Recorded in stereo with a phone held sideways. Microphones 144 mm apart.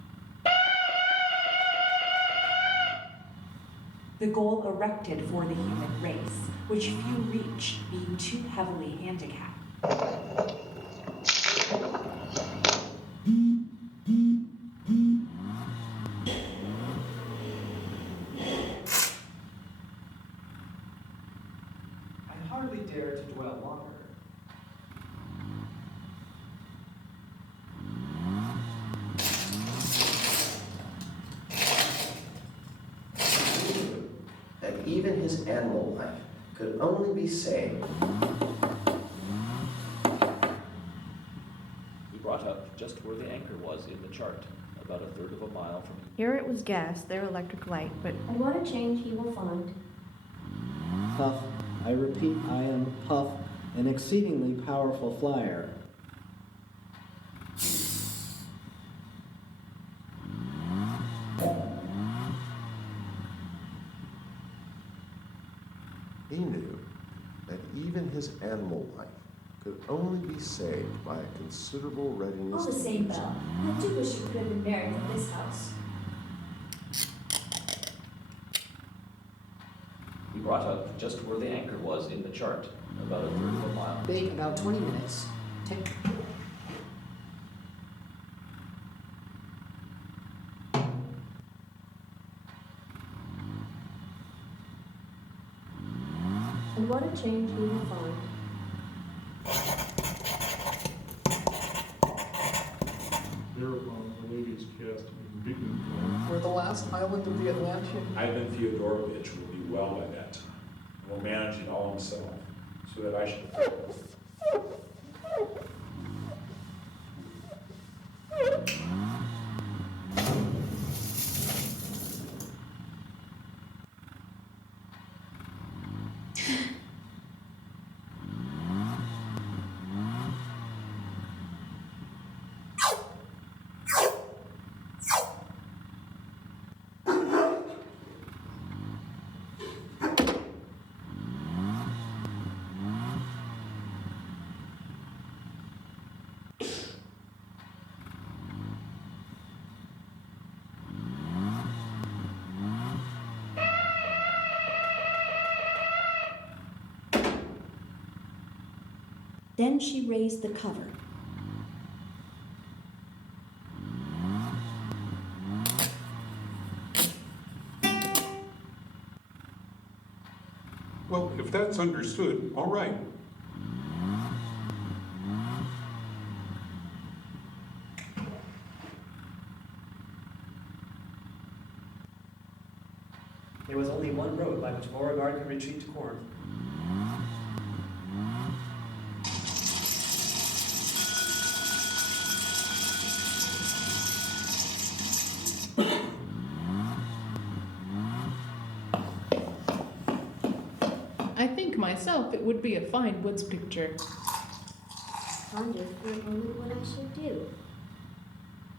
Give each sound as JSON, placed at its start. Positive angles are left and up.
{"t": 0.5, "sound": "a scream", "side_deg": 40, "distance_m": 1.1}
{"t": 4.2, "sound": "a woman speaking", "side_deg": 55, "distance_m": 2.5}
{"t": 9.8, "sound": "a splash", "side_deg": -5, "distance_m": 0.9}
{"t": 13.2, "sound": "a phone buzzing", "side_deg": 40, "distance_m": 1.9}
{"t": 16.3, "sound": "breathing", "side_deg": 40, "distance_m": 3.5}
{"t": 18.9, "sound": "tearing paper", "side_deg": 20, "distance_m": 0.8}
{"t": 22.3, "sound": "a man speaking", "side_deg": 60, "distance_m": 4.0}
{"t": 29.2, "sound": "crumpling", "side_deg": 85, "distance_m": 2.0}
{"t": 33.5, "sound": "a man speaking", "side_deg": 70, "distance_m": 5.0}
{"t": 37.8, "sound": "knocking", "side_deg": -40, "distance_m": 0.6}
{"t": 42.1, "sound": "a man speaking", "side_deg": 60, "distance_m": 1.3}
{"t": 46.2, "sound": "a woman speaking", "side_deg": 10, "distance_m": 0.5}
{"t": 48.3, "sound": "a woman speaking", "side_deg": 50, "distance_m": 5.0}
{"t": 51.2, "sound": "a man speaking", "side_deg": 35, "distance_m": 1.1}
{"t": 57.6, "sound": "laughter", "side_deg": 55, "distance_m": 5.0}
{"t": 61.4, "sound": "a pop", "side_deg": 40, "distance_m": 4.5}
{"t": 66.3, "sound": "a man speaking", "side_deg": 25, "distance_m": 0.7}
{"t": 72.5, "sound": "a woman speaking", "side_deg": 65, "distance_m": 3.0}
{"t": 76.7, "sound": "tape being pulled", "side_deg": -30, "distance_m": 0.5}
{"t": 80.3, "sound": "a man speaking", "side_deg": 75, "distance_m": 3.0}
{"t": 84.1, "sound": "a man speaking", "side_deg": 20, "distance_m": 0.9}
{"t": 85.8, "sound": "a splash", "side_deg": 50, "distance_m": 1.7}
{"t": 90.7, "sound": "a snare drum", "side_deg": 45, "distance_m": 2.0}
{"t": 96.8, "sound": "a woman speaking", "side_deg": -25, "distance_m": 1.2}
{"t": 99.4, "sound": "writing", "side_deg": 45, "distance_m": 0.7}
{"t": 103.5, "sound": "a man speaking", "side_deg": 30, "distance_m": 3.5}
{"t": 106.3, "sound": "a woman speaking", "side_deg": 25, "distance_m": 1.6}
{"t": 108.2, "sound": "a man speaking", "side_deg": 75, "distance_m": 4.0}
{"t": 113.4, "sound": "a squeak", "side_deg": 0, "distance_m": 0.6}
{"t": 118.7, "sound": "a finger snap", "side_deg": 55, "distance_m": 4.0}
{"t": 120.1, "sound": "an explosion", "side_deg": 25, "distance_m": 1.9}
{"t": 126.3, "sound": "a gasp", "side_deg": 55, "distance_m": 1.7}
{"t": 132.8, "sound": "tape being pulled", "side_deg": -5, "distance_m": 0.7}
{"t": 137.1, "sound": "a dog barking", "side_deg": 40, "distance_m": 2.5}
{"t": 140.2, "sound": "a gunshot", "side_deg": -30, "distance_m": 0.6}
{"t": 146.6, "sound": "breathing", "side_deg": 50, "distance_m": 3.0}
{"t": 153.6, "sound": "a scream", "side_deg": 70, "distance_m": 3.0}
{"t": 157.1, "sound": "a gunshot", "side_deg": 50, "distance_m": 1.9}
{"t": 159.6, "sound": "a woman speaking", "side_deg": 50, "distance_m": 1.0}
{"t": 165.7, "sound": "tearing paper", "side_deg": -35, "distance_m": 0.6}
{"t": 167.8, "sound": "a guitar", "side_deg": 65, "distance_m": 4.5}
{"t": 171.1, "sound": "a man speaking", "side_deg": 20, "distance_m": 1.4}
{"t": 178.0, "sound": "a splash", "side_deg": 75, "distance_m": 4.5}
{"t": 183.7, "sound": "a man speaking", "side_deg": 60, "distance_m": 3.0}
{"t": 189.2, "sound": "a dropped coin", "side_deg": -35, "distance_m": 0.8}
{"t": 195.8, "sound": "a cough", "side_deg": 45, "distance_m": 1.1}
{"t": 198.9, "sound": "running footsteps", "side_deg": -15, "distance_m": 0.9}
{"t": 201.4, "sound": "a woman speaking", "side_deg": 60, "distance_m": 0.7}
{"t": 204.0, "sound": "chewing", "side_deg": 15, "distance_m": 1.6}
{"t": 205.3, "sound": "a woman speaking", "side_deg": 35, "distance_m": 1.5}